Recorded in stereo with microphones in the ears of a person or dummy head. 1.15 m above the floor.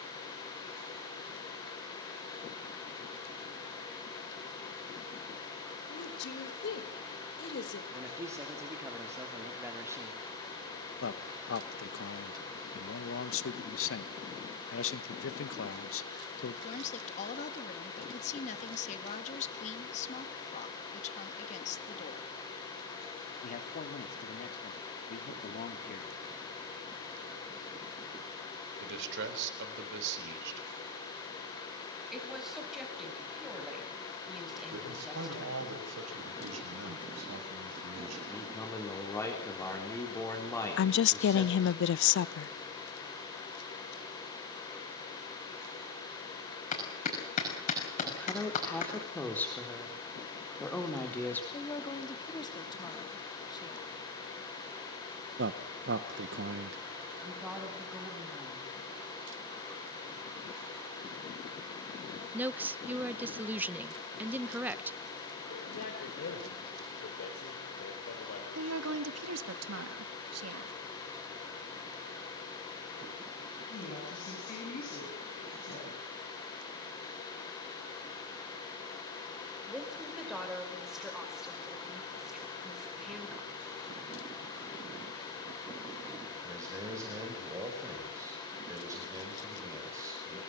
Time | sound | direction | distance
5.9 | a woman speaking | 55° left (ahead or behind) | 3.5 m
7.9 | a man speaking | 10° right (ahead or behind) | 3 m
11.0 | a man speaking | 65° left (ahead or behind) | 1.3 m
16.6 | a woman speaking | 35° left (ahead or behind) | 2 m
23.4 | a man speaking | 55° left (ahead or behind) | 1.8 m
28.8 | a man speaking | 70° right (ahead or behind) | 3 m
32.1 | a woman speaking | 5° right (ahead or behind) | 6 m
34.7 | a man speaking | 85° right | 6 m
38.3 | a man speaking | 20° left (ahead or behind) | 3.5 m
40.8 | a woman speaking | 70° left (ahead or behind) | 0.6 m
46.7 | a clap | 50° left (ahead or behind) | 6 m
48.0 | a woman speaking | 15° left (ahead or behind) | 3.5 m
51.5 | a woman speaking | 25° left (ahead or behind) | 3 m
55.4 | a man speaking | 55° right (ahead or behind) | 1.1 m
57.2 | a woman speaking | centre (ahead or behind) | 6.5 m
62.3 | a woman speaking | 10° right (ahead or behind) | 0.9 m
65.5 | a man speaking | 85° left | 3.5 m
68.5 | a woman speaking | 70° right (ahead or behind) | 1.9 m
73.7 | a woman speaking | 50° left (ahead or behind) | 8 m
79.7 | a woman speaking | centre (ahead or behind) | 4.5 m
86.4 | a man speaking | 20° right (ahead or behind) | 5 m